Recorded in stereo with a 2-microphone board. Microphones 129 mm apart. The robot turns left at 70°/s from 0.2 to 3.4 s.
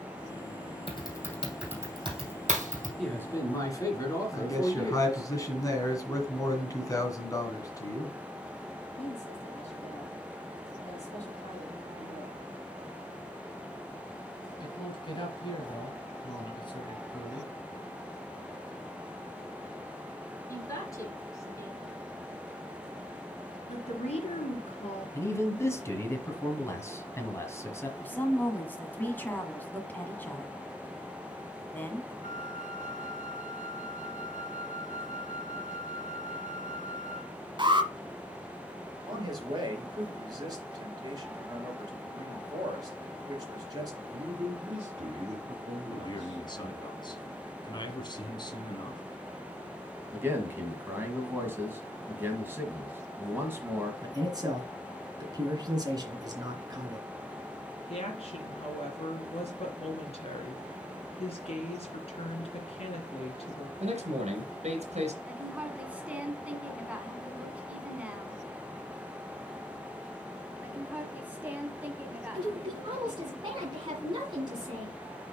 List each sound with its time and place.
0.9 s typing on a keyboard: 45° left (ahead or behind), 3 m; by 2.9 s 80° right, 3 m
3.0 s a man speaking: centre (ahead or behind), 2.5 m; by 5.3 s 25° left (ahead or behind), 2.5 m
4.3 s a man speaking: 25° left (ahead or behind), 2 m
9.0 s a woman speaking: 60° left (ahead or behind), 3.5 m
14.6 s a man speaking: 35° left (ahead or behind), 3 m
20.5 s a woman speaking: 25° left (ahead or behind), 2.5 m
23.7 s a woman speaking: 55° left (ahead or behind), 2.5 m
25.1 s a man speaking: 20° left (ahead or behind), 1.5 m
28.0 s a woman speaking: 15° left (ahead or behind), 1.4 m
32.2 s a flute: 65° left (ahead or behind), 1.2 m
37.6 s an alarm: 40° right (ahead or behind), 1.3 m
39.1 s a man speaking: 30° right (ahead or behind), 3.5 m
44.1 s a man speaking: 45° right (ahead or behind), 1.9 m
45.9 s a man speaking: 35° left (ahead or behind), 1.3 m
50.1 s a man speaking: 15° right (ahead or behind), 1.5 m
54.0 s a man speaking: 30° right (ahead or behind), 2.5 m
57.9 s a woman speaking: 50° left (ahead or behind), 2.5 m
63.8 s a man speaking: 60° right (ahead or behind), 2.5 m
65.3 s a woman speaking: 10° right (ahead or behind), 1.6 m
70.6 s a woman speaking: 15° right (ahead or behind), 1.6 m
72.3 s a woman speaking: 35° right (ahead or behind), 1.9 m